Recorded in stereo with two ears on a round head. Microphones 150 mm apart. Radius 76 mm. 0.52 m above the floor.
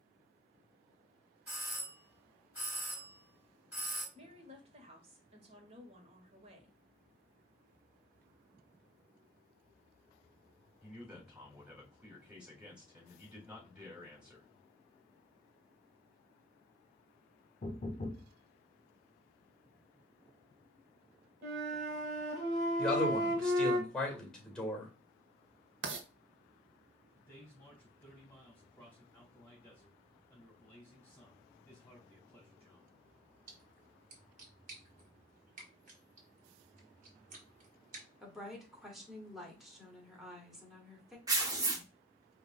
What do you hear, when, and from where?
1.5 s a doorbell: 10° right (ahead or behind), 3.5 m
4.2 s a woman speaking: 40° right (ahead or behind), 1.8 m
10.8 s a man speaking: 5° right (ahead or behind), 4 m
17.6 s knocking: 40° left (ahead or behind), 1.0 m
21.4 s a flute: 70° right (ahead or behind), 1.4 m
22.8 s a man speaking: 5° left (ahead or behind), 2.5 m
25.8 s writing: 80° right, 1.1 m
27.1 s a man speaking: 15° left (ahead or behind), 3 m
33.5 s a splash: 50° right (ahead or behind), 1.9 m
38.2 s a woman speaking: centre (ahead or behind), 1.8 m
41.3 s tearing paper: 20° right (ahead or behind), 1.0 m